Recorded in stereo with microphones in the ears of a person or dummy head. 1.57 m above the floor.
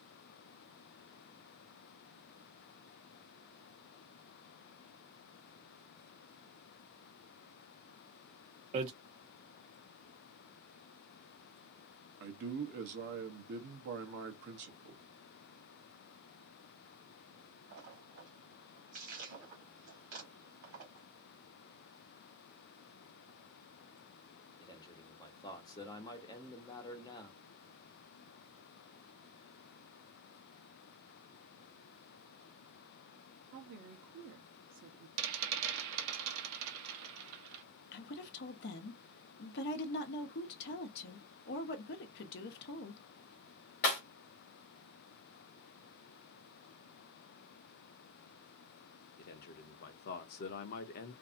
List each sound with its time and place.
8.7 s hammering: 40° right (ahead or behind), 0.9 m
12.2 s a man speaking: 50° right (ahead or behind), 0.7 m
17.7 s a splash: 45° right (ahead or behind), 1.3 m
24.6 s a man speaking: 20° left (ahead or behind), 1.0 m
33.5 s a woman speaking: 45° right (ahead or behind), 0.7 m
35.2 s a rattle: 75° right (ahead or behind), 0.9 m
37.9 s a woman speaking: 55° left (ahead or behind), 0.7 m
43.8 s breaking glass: 45° left (ahead or behind), 1.1 m
49.2 s a man speaking: 45° left (ahead or behind), 0.6 m